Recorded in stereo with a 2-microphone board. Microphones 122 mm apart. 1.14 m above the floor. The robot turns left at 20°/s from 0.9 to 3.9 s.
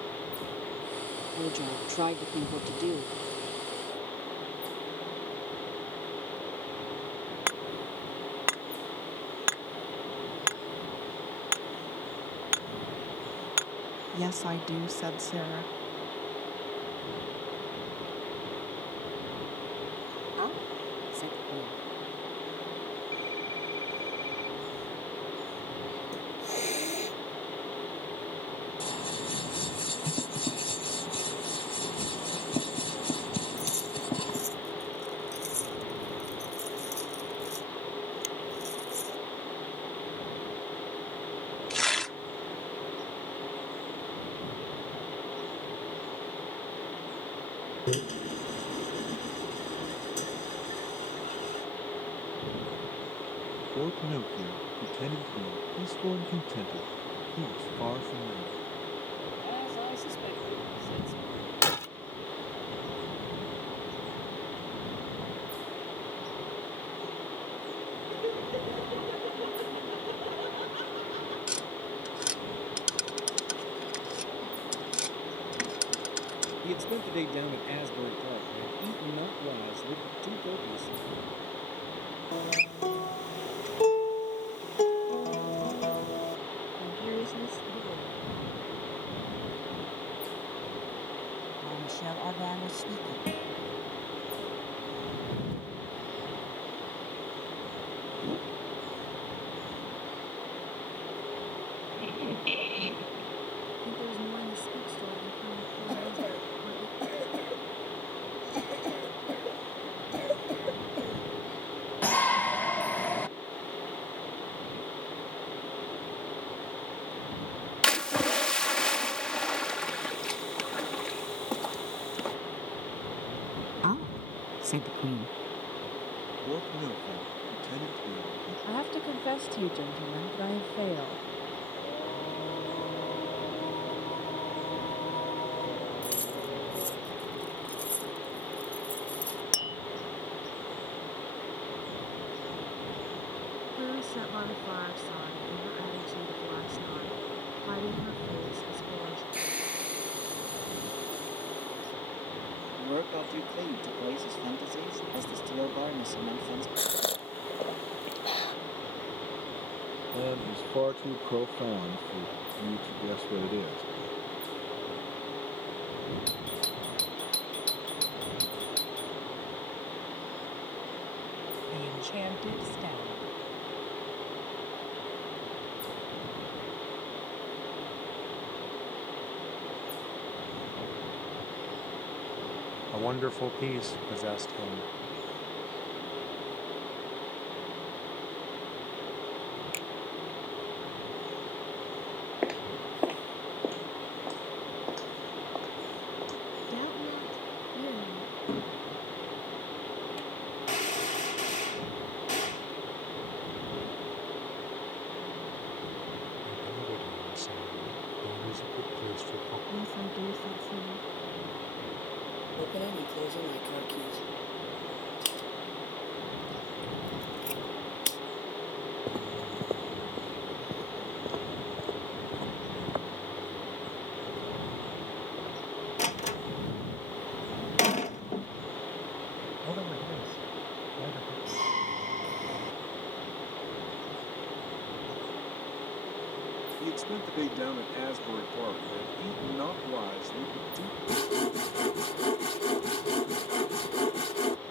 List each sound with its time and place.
1.4 s a woman speaking: 45° right; by 3.1 s 80° right
7.5 s hammering: 15° right (ahead or behind)
14.1 s a woman speaking: 25° right (ahead or behind)
20.4 s a woman speaking: 60° right (ahead or behind)
23.1 s a phone ringing: 30° left (ahead or behind)
26.1 s a hiss: 70° left (ahead or behind)
28.8 s scissors: 45° left (ahead or behind)
33.6 s keys jangling: 65° right (ahead or behind)
38.2 s a finger snap: 65° right (ahead or behind)
41.7 s tearing paper: 5° left (ahead or behind)
47.9 s a drill: 85° left
53.8 s a man speaking: centre (ahead or behind)
59.4 s a man speaking: 70° left (ahead or behind)
61.6 s breaking glass: 20° left (ahead or behind)
68.1 s laughter: 70° right (ahead or behind)
71.5 s tapping: 10° right (ahead or behind)
76.6 s a man speaking: 75° right (ahead or behind)
82.3 s a guitar: 75° left (ahead or behind)
86.8 s a woman speaking: 85° left
91.6 s a woman speaking: 30° left (ahead or behind)
93.3 s a guitar: 70° left (ahead or behind)
98.2 s a whoosh: 75° right (ahead or behind)
102.0 s a squeak: 70° right (ahead or behind)
103.8 s a woman speaking: 35° right (ahead or behind)
105.9 s a cough: 10° right (ahead or behind)
112.0 s a shout: 15° left (ahead or behind)
117.8 s a splash: 5° left (ahead or behind)
123.8 s a woman speaking: 75° right (ahead or behind)
126.5 s a man speaking: 30° right (ahead or behind)
128.7 s a woman speaking: 40° left (ahead or behind)
131.8 s singing: 75° left (ahead or behind)
136.0 s keys jangling: 10° left (ahead or behind)
139.5 s tapping: 35° left (ahead or behind)
143.8 s a woman speaking: 35° right (ahead or behind)
149.3 s a hiss: 10° right (ahead or behind)
152.8 s a man speaking: 80° right
156.8 s a gasp: 50° left (ahead or behind)
160.1 s a man speaking: 50° right (ahead or behind)
166.3 s a doorbell: 10° left (ahead or behind)
171.7 s a woman speaking: 85° right
182.9 s a man speaking: 5° left (ahead or behind)
189.7 s a finger snap: 50° right (ahead or behind)
192.4 s footsteps: 5° right (ahead or behind); by 196.4 s 25° right (ahead or behind)
196.7 s a woman speaking: 70° left (ahead or behind)
198.5 s a cupboard door: 50° left (ahead or behind)
200.7 s a gunshot: 80° left
206.4 s a man speaking: 70° right (ahead or behind)
209.7 s a woman speaking: 25° right (ahead or behind)
212.6 s keys jangling: 80° left
219.1 s footsteps: 40° right (ahead or behind); by 225.6 s 35° right (ahead or behind)
226.0 s a door slam: 70° left (ahead or behind)
229.6 s a man speaking: 10° right (ahead or behind)
231.5 s a shout: 85° right
236.8 s a man speaking: 30° right (ahead or behind)
241.1 s sawing: 55° left (ahead or behind)